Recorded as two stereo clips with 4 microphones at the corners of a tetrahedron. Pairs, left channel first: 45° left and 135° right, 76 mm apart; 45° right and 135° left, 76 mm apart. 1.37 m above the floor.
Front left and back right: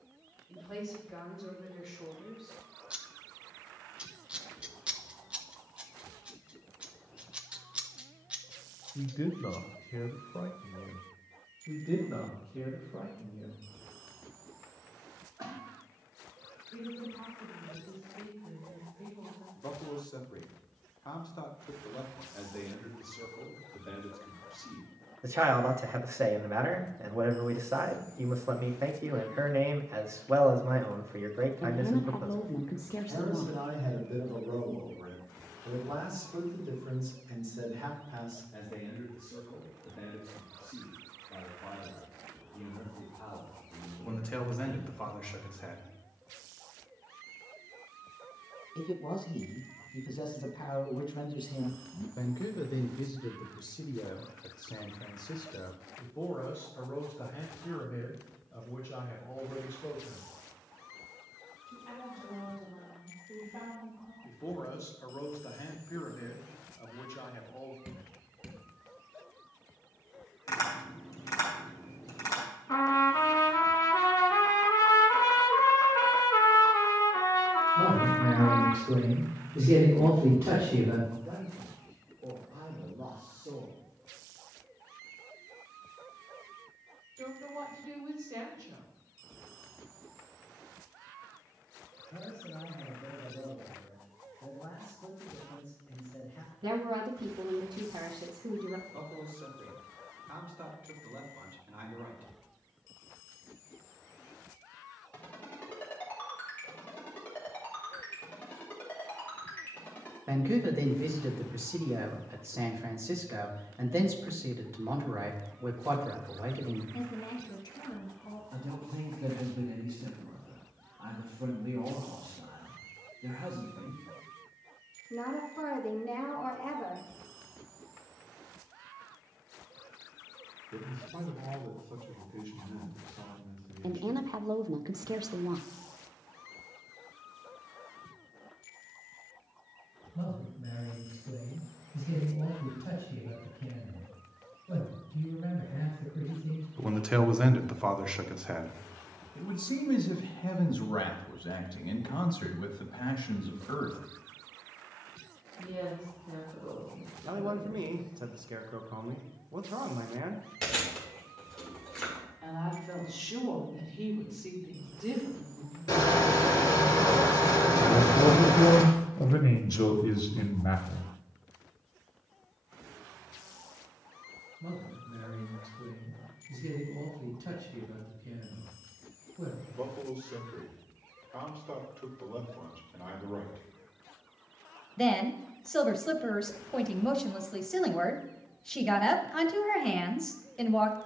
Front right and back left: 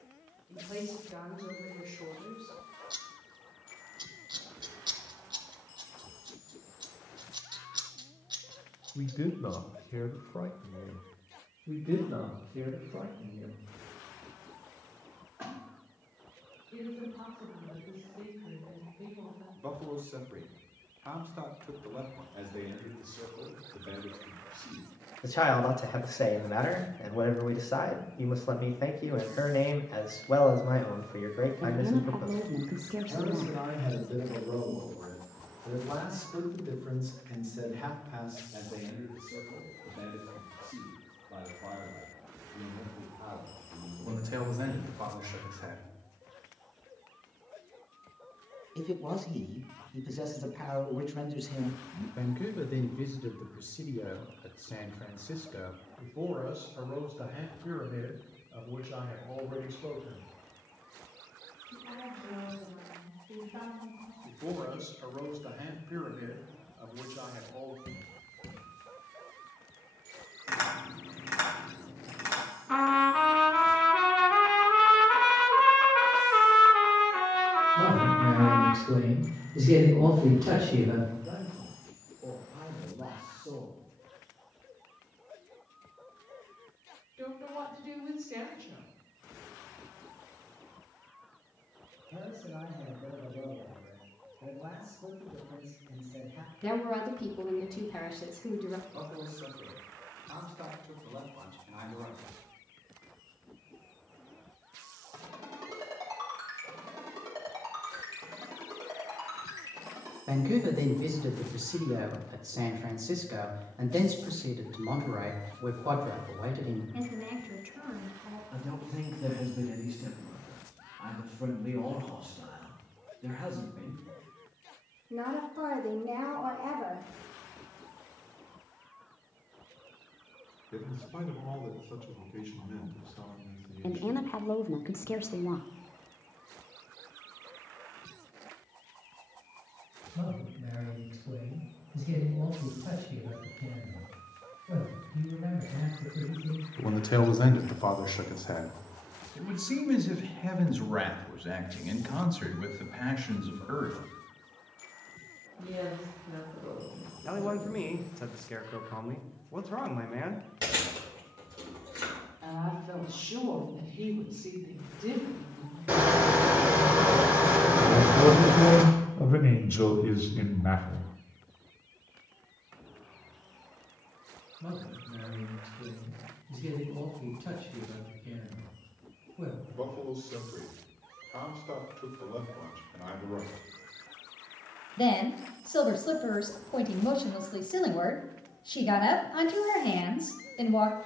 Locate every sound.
0.5 s a woman speaking: 135° left, 4.5 m; by 2.6 s 145° left, 6 m
2.9 s scissors: 150° left, 0.6 m
8.9 s a man speaking: straight ahead, 0.7 m
11.7 s a man speaking: 130° left, 1.6 m
15.4 s a splash: 165° right, 2.5 m
16.7 s a woman speaking: 150° left, 4.5 m
19.6 s a man speaking: 70° left, 1.0 m
22.3 s a man speaking: 135° left, 2.5 m
25.2 s a man speaking: 85° right, 1.0 m
31.6 s a woman speaking: 95° left, 0.7 m
33.1 s a man speaking: 165° right, 3.5 m
38.5 s a man speaking: 120° left, 2.0 m
44.0 s a man speaking: 115° left, 1.4 m
48.8 s a man speaking: 45° left, 1.1 m
52.2 s a man speaking: 20° left, 0.7 m
56.0 s a man speaking: 105° left, 2.5 m
61.7 s a woman speaking: 140° left, 3 m
64.2 s a man speaking: 90° left, 1.5 m
67.8 s dripping: 65° right, 1.5 m
70.5 s tapping: 85° left, 3 m
72.7 s a trumpet: 55° left, 1.8 m
77.8 s a man speaking: 170° left, 3.5 m
81.1 s a man speaking: 165° right, 2 m
87.2 s a woman speaking: 175° right, 5 m
92.1 s a man speaking: 110° left, 2.5 m
96.6 s a woman speaking: 135° right, 1.1 m
98.9 s a man speaking: 160° left, 3 m
105.1 s a ringtone: 110° left, 3 m
110.3 s a man speaking: 170° left, 1.7 m
116.9 s a woman speaking: 70° left, 1.9 m
118.5 s a man speaking: 150° right, 1.5 m
125.1 s a woman speaking: 115° left, 2.5 m
130.7 s a man speaking: 135° right, 1.5 m
133.8 s a woman speaking: 105° right, 0.6 m
140.1 s a man speaking: 90° left, 4 m
146.8 s a man speaking: 55° right, 0.7 m
149.3 s a man speaking: 55° left, 1.2 m
155.6 s a woman speaking: 155° left, 4.5 m
157.2 s a man speaking: 125° right, 0.9 m
160.6 s chewing: 125° left, 2.5 m
162.4 s a woman speaking: 140° left, 3 m
165.9 s crushing: 75° left, 2.5 m
167.8 s a man speaking: 20° left, 0.8 m
174.6 s a man speaking: 165° right, 4 m
179.7 s a man speaking: 160° left, 3 m
185.0 s a woman speaking: 40° right, 0.9 m